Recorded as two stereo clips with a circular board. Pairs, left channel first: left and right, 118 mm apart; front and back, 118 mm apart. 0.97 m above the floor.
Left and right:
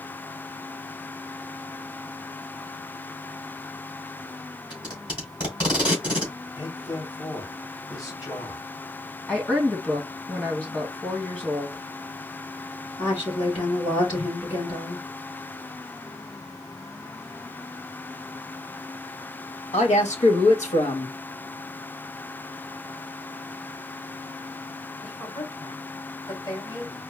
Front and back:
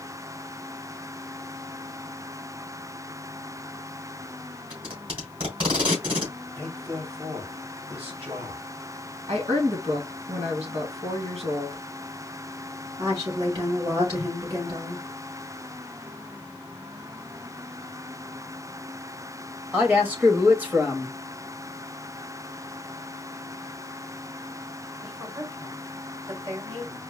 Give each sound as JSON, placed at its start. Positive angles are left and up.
{"t": 4.7, "sound": "tape being pulled", "azimuth_deg": 140, "distance_m": 2.5}
{"t": 6.6, "sound": "a man speaking", "azimuth_deg": 150, "distance_m": 3.0}
{"t": 9.3, "sound": "a woman speaking", "azimuth_deg": 170, "distance_m": 1.6}
{"t": 13.0, "sound": "a woman speaking", "azimuth_deg": 135, "distance_m": 3.0}
{"t": 19.7, "sound": "a woman speaking", "azimuth_deg": 105, "distance_m": 1.3}
{"t": 25.0, "sound": "a woman speaking", "azimuth_deg": 150, "distance_m": 2.5}